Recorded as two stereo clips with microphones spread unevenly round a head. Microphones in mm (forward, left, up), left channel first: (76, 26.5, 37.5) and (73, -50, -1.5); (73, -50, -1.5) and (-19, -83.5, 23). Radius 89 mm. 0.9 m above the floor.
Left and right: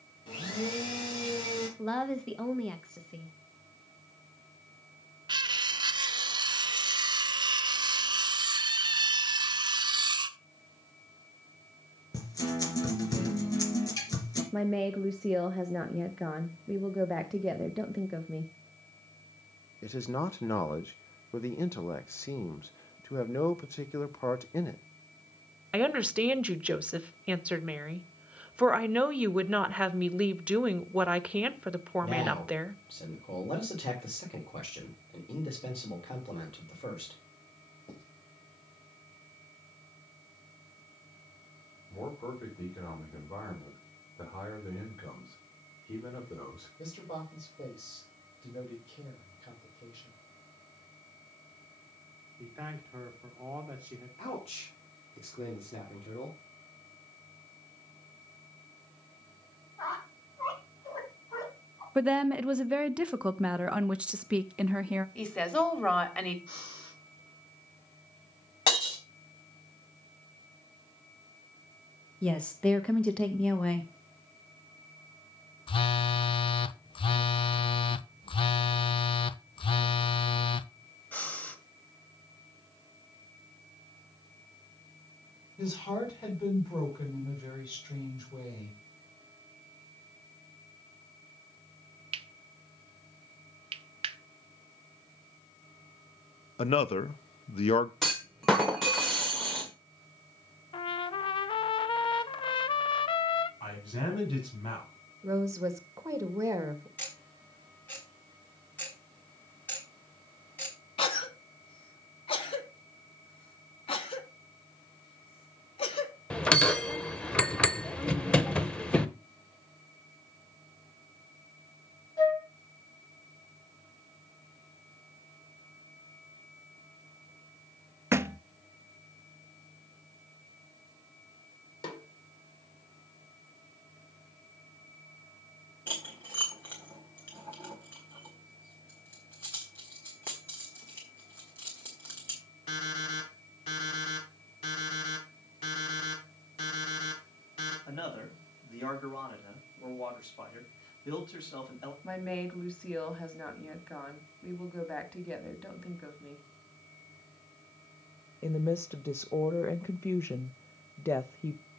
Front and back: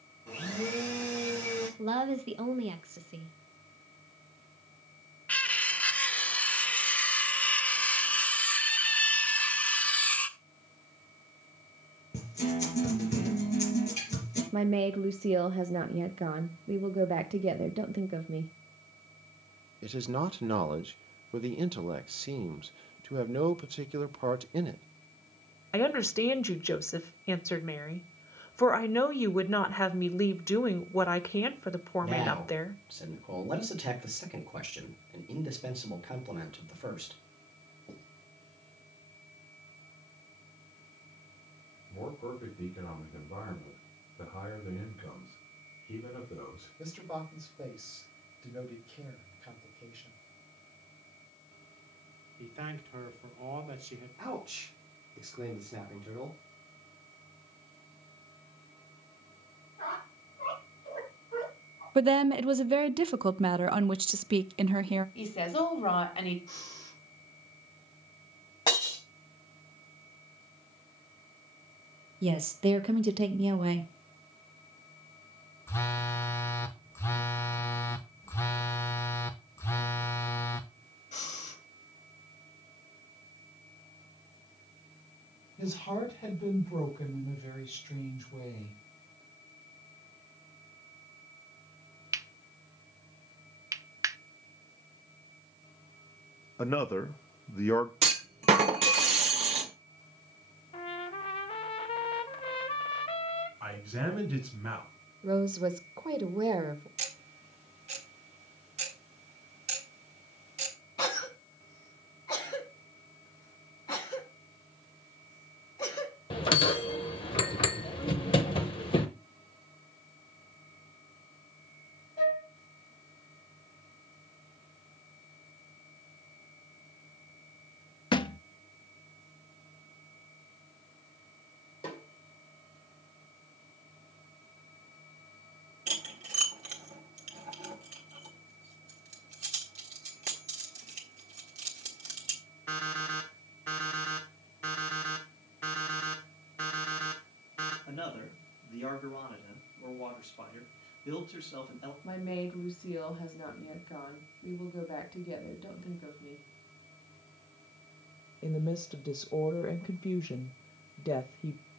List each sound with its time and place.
0.3 s a blender: 95° left, 2.5 m
1.8 s a woman speaking: 170° right, 0.9 m
5.3 s cutlery clinking: 60° right, 0.7 m
12.1 s a guitar: 60° left, 3 m
14.5 s a woman speaking: 160° right, 0.6 m
19.8 s a man speaking: 170° left, 0.5 m
25.7 s a woman speaking: 35° right, 1.0 m
32.0 s a man speaking: 140° left, 2.5 m
37.9 s writing: 80° left, 4.5 m
41.9 s a man speaking: 55° left, 4 m
46.8 s a man speaking: 120° left, 4 m
52.4 s a man speaking: 150° right, 1.8 m
54.2 s a man speaking: 130° left, 2 m
59.8 s a squeak: 55° left, 3.5 m
62.0 s a woman speaking: 135° right, 0.5 m
65.2 s a woman speaking: 5° left, 2 m
66.5 s breathing: 75° left, 6 m
68.7 s breaking glass: 85° left, 3 m
72.2 s a woman speaking: 170° right, 1.0 m
75.7 s a phone buzzing: 65° left, 0.5 m
81.1 s breathing: 25° left, 1.7 m
85.6 s a woman speaking: 55° left, 5 m
92.1 s cutlery clinking: 105° right, 0.5 m
96.6 s a man speaking: 85° left, 0.5 m
98.0 s a clunk: 170° left, 1.2 m
100.7 s a trumpet: 60° left, 0.6 m
103.6 s a man speaking: 140° left, 4.5 m
105.2 s a woman speaking: 120° right, 1.3 m
107.0 s ticking: 175° left, 1.6 m
111.0 s a cough: 75° left, 1.9 m
116.3 s a bell: 65° left, 0.7 m
122.2 s a flute: 60° left, 6 m
128.1 s a thud: 25° right, 0.6 m
131.8 s a snare drum: 80° left, 2 m
135.9 s cutlery clinking: 165° left, 1.5 m
142.7 s an alarm clock: 100° left, 5 m
147.9 s a man speaking: 60° left, 5 m
152.0 s a woman speaking: straight ahead, 2.5 m
158.4 s a woman speaking: 10° left, 0.6 m